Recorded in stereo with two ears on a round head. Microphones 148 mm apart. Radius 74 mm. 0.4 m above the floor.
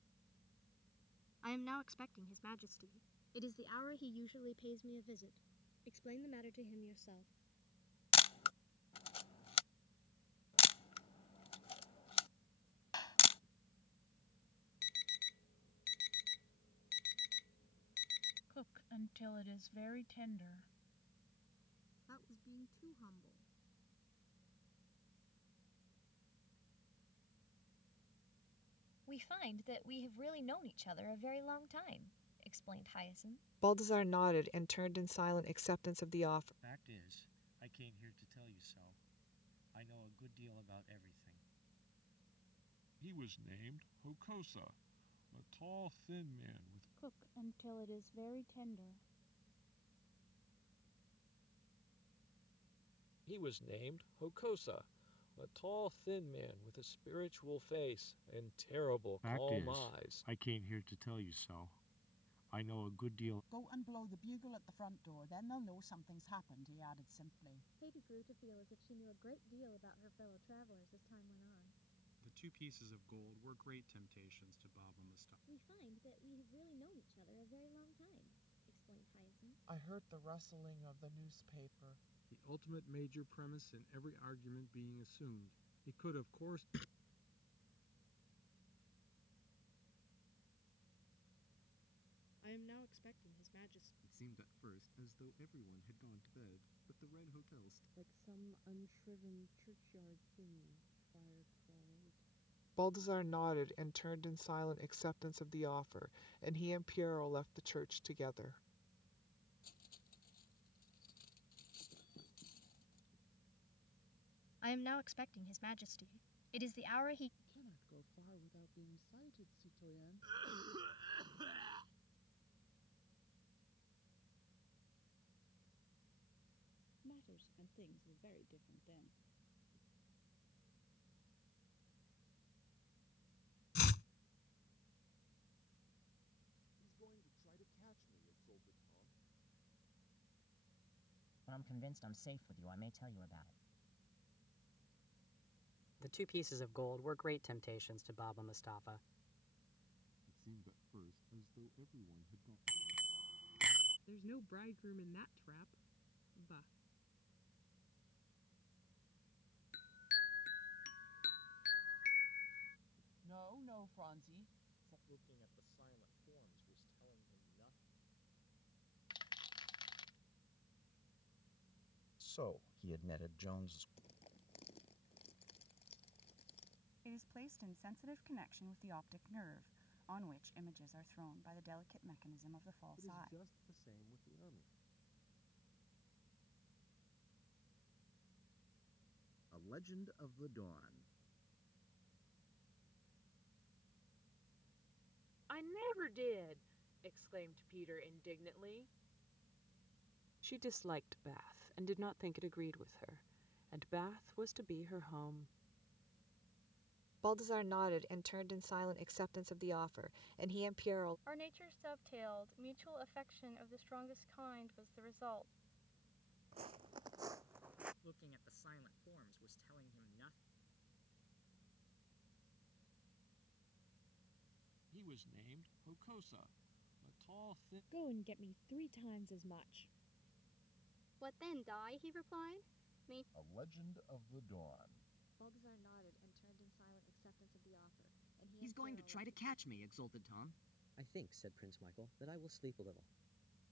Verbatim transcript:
I am now expecting his majesty. It is the hour he usually pays me a visit. Explain the matter to him yourself. Cook until it is very tender. That was being too humble. We find that we have really known each other a very long time, explained Hyacinth. Balthazar nodded and turned in silent acceptance of the offer. Fact is, I came here to tell you so. I know a good deal about everything. He was named Hokosa, a tall, thin man with... Cook until it is very tender. He was named Hokosa, a tall, thin man with a spiritual face and terrible, Fact calm is, eyes. I came here to tell you so. I know a good deal. Go and blow the bugle at the front door, then they'll know something's happened, he added simply. Katie grew to feel as if she knew a great deal about her fellow travelers as time went on. The two pieces of gold were great temptations to Baba Mustapha. We find that we have really known each other a very long time, explained Hyacinth. I heard the rustling of the newspaper. The ultimate major premise in every argument being assumed. It could, of course... I am now expecting His Majesty. It seemed at first as though everyone had gone to bed, but the Red Hotel... Like some unshriven churchyard singing, fire crawled. Balthazar nodded and turned in silent acceptance of the offer, and he and Piero left the church together. I am now expecting His Majesty. It is the hour he... You cannot go far without being sighted, citoyen. Matters and things were very different then. He's going to try to catch me, exalted Tom. When I'm convinced I'm safe with you, I may tell you about it. The two pieces of gold were great temptations to Baba Mustapha. It seemed at first as though everyone had gone... There's no bridegroom in that trap. Bah. No, no, Franzi. Looking at the silent forms was telling him nothing. So, he had netted Jones's... It is placed in sensitive connection with the optic nerve, on which images are thrown by the delicate mechanism of the false eye. It is just the same with the army. A Legend of the Dawn. I never did, exclaimed Peter indignantly. She disliked Bath and did not think it agreed with her, and Bath was to be her home. Balthazar nodded and turned in silent acceptance of the offer, and he and Piero... Our natures dovetailed. Mutual affection of the strongest kind was the result. Looking at the silent forms was telling him nothing. He was named Hokosa, a tall, thin... Go and get me three times as much. What then, die? He replied. Me... A Legend of the Dawn. Balthazar nodded and turned in silent acceptance of the offer, and he... He's going to try to catch me, exulted Tom. I think, said Prince Michael, that I will sleep a little.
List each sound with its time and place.
1.4 s a woman speaking: 5° right (ahead or behind); by 7.3 s 45° left (ahead or behind)
8.1 s a camera shutter: 35° left (ahead or behind)
12.9 s a clap: 25° left (ahead or behind)
14.8 s an alarm: 60° left (ahead or behind)
18.5 s a woman speaking: 55° left (ahead or behind)
22.1 s a woman speaking: 20° left (ahead or behind)
29.1 s a woman speaking: 45° left (ahead or behind)
33.6 s a woman speaking: 40° left (ahead or behind)
36.6 s a man speaking: 60° right (ahead or behind)
43.0 s a man speaking: 55° right (ahead or behind)
47.0 s a woman speaking: 15° left (ahead or behind)
53.3 s a man speaking: 35° left (ahead or behind)
59.2 s a man speaking: 10° left (ahead or behind)
63.5 s a woman speaking: 25° left (ahead or behind)
67.8 s a woman speaking: 70° left (ahead or behind)
72.2 s a man speaking: 60° right (ahead or behind)
75.5 s a woman speaking: 40° left (ahead or behind)
79.7 s a woman speaking: 30° right (ahead or behind)
82.3 s a man speaking: 60° left (ahead or behind)
86.7 s a splash: 75° left (ahead or behind)
92.4 s a woman speaking: 80° left
94.0 s a man speaking: 70° left (ahead or behind)
98.0 s a woman speaking: 20° right (ahead or behind)
102.8 s a woman speaking: 30° left (ahead or behind)
109.6 s cutlery clinking: 60° left (ahead or behind)
114.6 s a woman speaking: 55° left (ahead or behind)
117.4 s a woman speaking: 65° left (ahead or behind)
120.2 s a cough: 25° right (ahead or behind)
127.0 s a woman speaking: 55° left (ahead or behind)
133.8 s chopping: 60° left (ahead or behind)
136.8 s a man speaking: 45° left (ahead or behind)
141.5 s a man speaking: 25° left (ahead or behind)
146.0 s a man speaking: 20° left (ahead or behind)
150.3 s a man speaking: 30° right (ahead or behind)
152.7 s a bicycle bell: 5° right (ahead or behind)
154.1 s a woman speaking: 50° left (ahead or behind)
159.7 s a chime: 55° left (ahead or behind)
163.2 s a woman speaking: 35° right (ahead or behind)
165.1 s a man speaking: 65° left (ahead or behind)
169.1 s a rattle: 25° left (ahead or behind)
172.2 s a man speaking: 30° left (ahead or behind)
174.0 s crushing: 35° left (ahead or behind)
177.1 s a woman speaking: 15° right (ahead or behind)
183.0 s a man speaking: 20° left (ahead or behind)
189.5 s a man speaking: 20° left (ahead or behind)
195.5 s a woman speaking: 10° right (ahead or behind)
200.4 s a woman speaking: 15° right (ahead or behind)
207.2 s a woman speaking: 30° right (ahead or behind)
211.3 s a woman speaking: 10° right (ahead or behind)
216.5 s footsteps: 40° right (ahead or behind); by 217.9 s 5° right (ahead or behind)
218.0 s a man speaking: 75° left (ahead or behind)
224.9 s a man speaking: 45° right (ahead or behind)
227.9 s a woman speaking: 35° left (ahead or behind)
231.2 s a woman speaking: 5° right (ahead or behind)
233.3 s a man speaking: 30° left (ahead or behind)
235.4 s a woman speaking: 60° left (ahead or behind)
238.6 s a man speaking: 60° left (ahead or behind)
241.0 s a man speaking: 25° right (ahead or behind)